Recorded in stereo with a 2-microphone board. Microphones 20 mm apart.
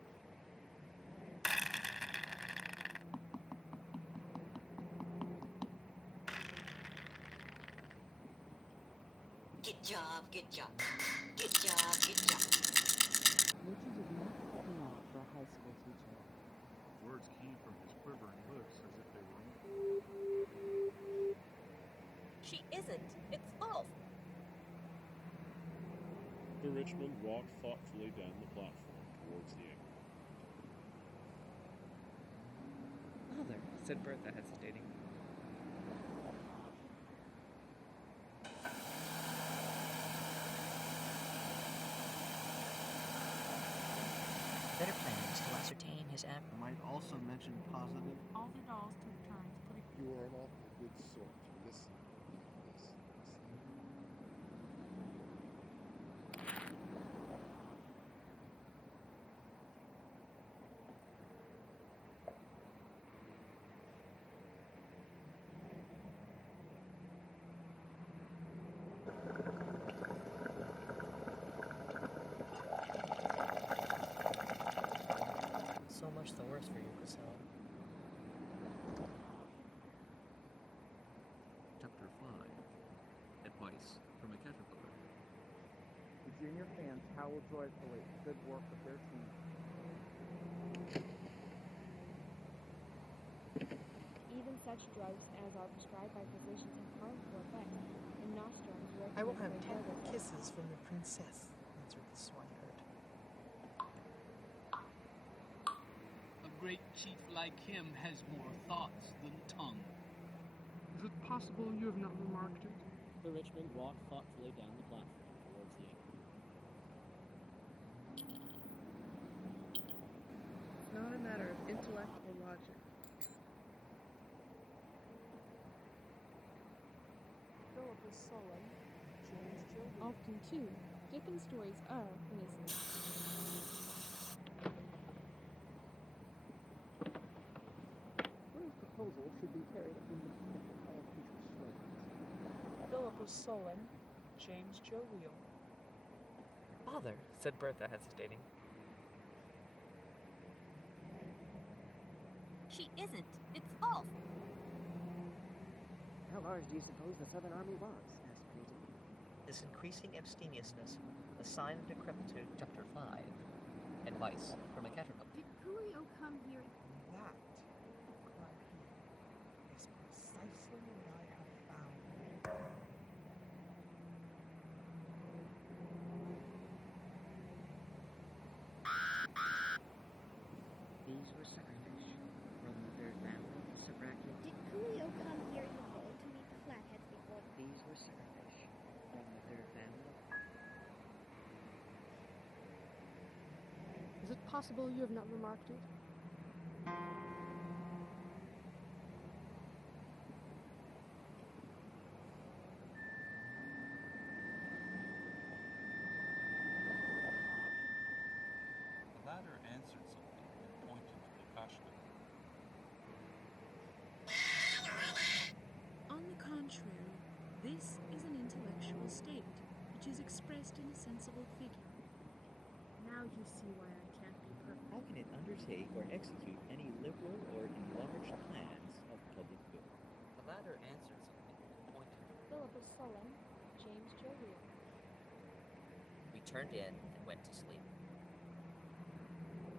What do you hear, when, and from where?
1.4 s a rattle: 10° right (ahead or behind)
3.1 s tapping: 20° left (ahead or behind)
6.3 s a rattle: 15° right (ahead or behind)
9.6 s singing: centre (ahead or behind)
11.4 s a rattle: 20° right (ahead or behind)
13.6 s a woman speaking: 10° right (ahead or behind)
17.0 s a man speaking: 50° left (ahead or behind)
19.6 s an alarm: 5° right (ahead or behind)
22.4 s a woman speaking: 10° left (ahead or behind)
26.6 s a man speaking: 35° right (ahead or behind)
33.3 s a woman speaking: 30° left (ahead or behind)
38.4 s a hair dryer: 30° right (ahead or behind)
44.7 s a man speaking: 35° left (ahead or behind)
46.5 s a man speaking: 5° right (ahead or behind)
48.3 s a woman speaking: 10° left (ahead or behind)
49.9 s a man speaking: 35° left (ahead or behind)
56.3 s crumpling: 85° left
62.3 s dishes clattering: 25° right (ahead or behind)
69.1 s boiling: 45° left (ahead or behind)
75.9 s a man speaking: 15° right (ahead or behind)
78.9 s an explosion: 35° right (ahead or behind)
81.8 s a man speaking: 20° left (ahead or behind)
86.2 s a woman speaking: 50° left (ahead or behind)
90.7 s a drawer: 5° left (ahead or behind)
94.3 s a woman speaking: 85° left
99.2 s a woman speaking: 30° right (ahead or behind)
103.8 s dripping: 75° left (ahead or behind)
106.4 s a man speaking: 50° left (ahead or behind)
110.9 s a woman speaking: 70° left (ahead or behind)
113.2 s a man speaking: 15° left (ahead or behind)
118.2 s a clink: 80° left
120.7 s a woman speaking: 65° left (ahead or behind)
123.0 s a bicycle bell: 55° right (ahead or behind)
127.8 s a woman speaking: 35° left (ahead or behind)
130.0 s a woman speaking: 5° right (ahead or behind)
132.7 s a hiss: 15° left (ahead or behind)
134.5 s a drawer: 55° left (ahead or behind)
138.5 s a man speaking: 65° left (ahead or behind)
142.9 s a woman speaking: 40° right (ahead or behind)
146.9 s a woman speaking: 20° left (ahead or behind)
152.7 s a woman speaking: centre (ahead or behind)
156.3 s a man speaking: 75° left (ahead or behind)
159.5 s a man speaking: 35° left (ahead or behind)
162.6 s a man speaking: 30° left (ahead or behind)
165.3 s a woman speaking: 15° left (ahead or behind)
166.8 s a woman speaking: 45° right (ahead or behind)
172.4 s a thud: 20° right (ahead or behind)
178.8 s an alarm: 55° left (ahead or behind)
181.1 s a man speaking: 80° left
184.4 s a woman speaking: 10° right (ahead or behind)
187.6 s a man speaking: 75° left (ahead or behind)
190.3 s a piano: 5° left (ahead or behind)
194.2 s a woman speaking: 5° right (ahead or behind)
196.9 s a guitar: 65° right (ahead or behind)
202.9 s a flute: 35° right (ahead or behind)
209.1 s a man speaking: 15° left (ahead or behind)
214.3 s a shout: 15° left (ahead or behind)
216.1 s a woman speaking: 25° right (ahead or behind)
223.0 s a woman speaking: 5° left (ahead or behind)
224.9 s a man speaking: 20° left (ahead or behind)
230.4 s a man speaking: 25° right (ahead or behind)
232.5 s a woman speaking: 75° left (ahead or behind)
236.3 s a man speaking: centre (ahead or behind)